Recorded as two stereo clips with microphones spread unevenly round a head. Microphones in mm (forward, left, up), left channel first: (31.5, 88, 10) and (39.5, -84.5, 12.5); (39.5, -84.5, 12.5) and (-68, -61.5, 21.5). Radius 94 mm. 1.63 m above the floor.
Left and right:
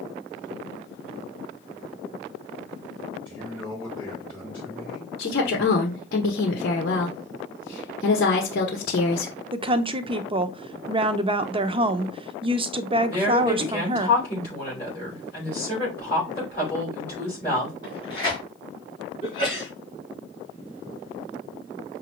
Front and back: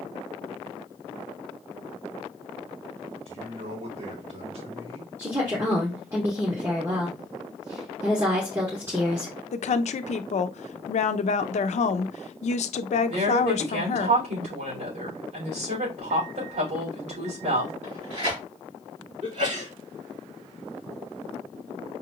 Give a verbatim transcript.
Do you know what they have done to me? She kept her own and became it very well. And his eyes filled with tears. The country people round about their home used to beg there flowers from her. They began talking to one another, and the servant popped the pebble into his mouth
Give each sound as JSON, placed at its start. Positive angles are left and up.
{"t": 3.2, "sound": "a man speaking", "azimuth_deg": 175, "distance_m": 4.0}
{"t": 5.2, "sound": "a woman speaking", "azimuth_deg": 105, "distance_m": 0.7}
{"t": 9.5, "sound": "a woman speaking", "azimuth_deg": -25, "distance_m": 0.6}
{"t": 13.1, "sound": "a woman speaking", "azimuth_deg": 175, "distance_m": 4.0}
{"t": 17.8, "sound": "tearing paper", "azimuth_deg": 160, "distance_m": 3.0}
{"t": 19.2, "sound": "a sneeze", "azimuth_deg": 160, "distance_m": 3.5}